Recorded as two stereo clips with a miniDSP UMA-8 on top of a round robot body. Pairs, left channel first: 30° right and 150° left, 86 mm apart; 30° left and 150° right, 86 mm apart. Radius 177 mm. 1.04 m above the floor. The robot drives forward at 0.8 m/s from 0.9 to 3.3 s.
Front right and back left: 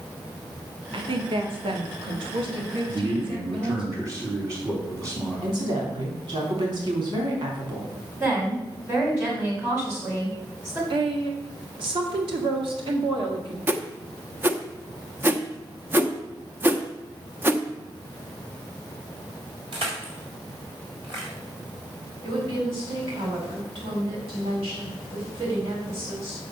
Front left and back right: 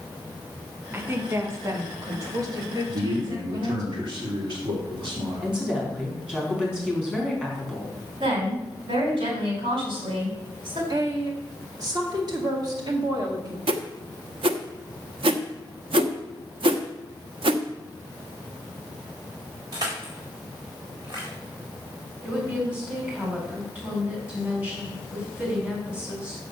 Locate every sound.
0.9 s a woman speaking: 145° left, 1.3 m; by 3.9 s 165° left, 3 m
2.9 s a man speaking: 155° right, 2.5 m; by 5.6 s 160° right, 2.5 m
5.4 s a woman speaking: 130° left, 4 m
8.2 s a woman speaking: 150° right, 5 m
10.9 s a woman speaking: 170° left, 2 m
13.7 s a whoosh: 145° right, 0.8 m
19.7 s crushing: 170° left, 4 m
22.2 s a woman speaking: 135° left, 4.5 m